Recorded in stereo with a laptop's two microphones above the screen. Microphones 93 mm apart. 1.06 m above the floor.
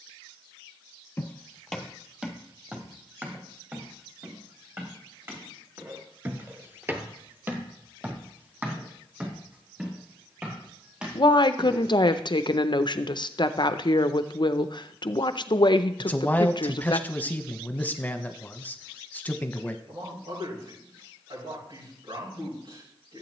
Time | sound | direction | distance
1.2 | footsteps | 20° left (ahead or behind) | 1.2 m
6.2 | footsteps | 20° right (ahead or behind) | 1.0 m
11.2 | a woman speaking | 50° left (ahead or behind) | 0.5 m
16.0 | a man speaking | 20° left (ahead or behind) | 1.0 m
19.9 | a man speaking | 55° right (ahead or behind) | 6 m